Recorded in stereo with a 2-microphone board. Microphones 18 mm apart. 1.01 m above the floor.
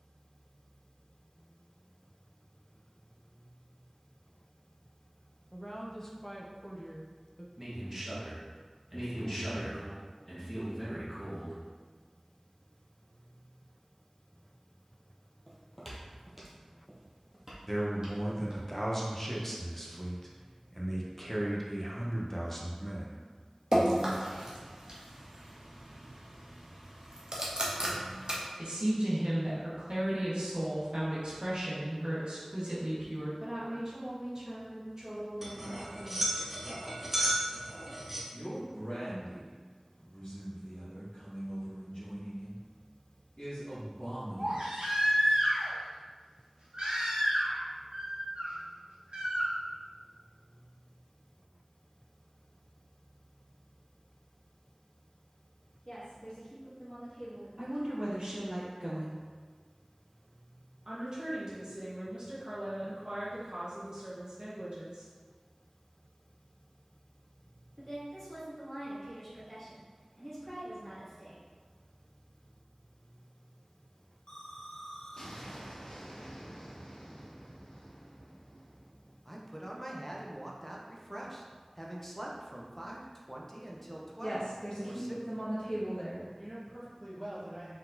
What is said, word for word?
Around this quiet courtyard, made him shudder, and made him shudder, and feel very cold. There were more than a thousand ships in this fleet, and they carried a hundred thousand men. It seemed to him that her clarity of soul found expression in her exquisitely pure. But at Rachel only charm and trouble. Your brandy, resumed the other, coming over and joining him, is abominable. I wonder whether she'll like going. On returning to the sitting room, Mister Carletta inquired the cause of the servant's negligence. Then this wasn't the line of Peter's profession, and his pride was not at stake. I put on my hat and walked out refreshed, having slept from five to twenty until twelve. Yes, there's a heap of them on the table there. You know perfectly well that I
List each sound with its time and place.
5.5 s a woman speaking: 30° left (ahead or behind), 0.6 m
7.6 s a man speaking: 25° right (ahead or behind), 1.1 m
8.9 s a man speaking: 25° left (ahead or behind), 1.5 m
15.5 s footsteps: 15° left (ahead or behind), 1.4 m; by 18.6 s 40° right (ahead or behind), 2.0 m
17.7 s a man speaking: 20° left (ahead or behind), 0.7 m
23.7 s dripping: 45° right (ahead or behind), 0.7 m
28.6 s a woman speaking: 60° right (ahead or behind), 1.0 m
33.4 s a woman speaking: 40° right (ahead or behind), 1.3 m
35.4 s cutlery clinking: 25° right (ahead or behind), 0.8 m
38.3 s a man speaking: 55° left (ahead or behind), 1.2 m
44.4 s a baby crying: 85° right, 1.2 m
55.9 s a woman speaking: 70° left (ahead or behind), 1.6 m
57.6 s a woman speaking: 75° right (ahead or behind), 1.3 m
60.9 s a woman speaking: 40° right (ahead or behind), 1.0 m
67.8 s a woman speaking: 25° left (ahead or behind), 1.6 m
74.3 s an explosion: 55° left (ahead or behind), 0.9 m
79.2 s a man speaking: 20° left (ahead or behind), 0.5 m
84.2 s a woman speaking: 55° left (ahead or behind), 1.2 m
86.4 s a man speaking: 5° left (ahead or behind), 1.3 m